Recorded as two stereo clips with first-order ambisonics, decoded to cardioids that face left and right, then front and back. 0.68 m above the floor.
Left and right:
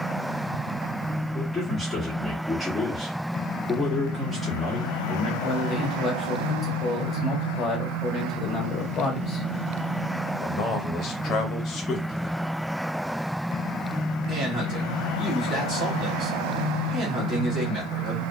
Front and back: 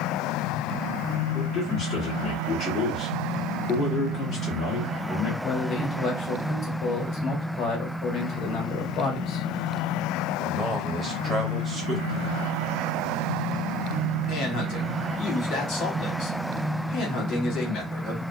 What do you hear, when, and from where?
1.3 s a man speaking: 5° left, 1.1 m
5.4 s a man speaking: 35° left, 1.1 m
10.4 s a man speaking: 110° left, 0.8 m
14.3 s a man speaking: 30° right, 1.5 m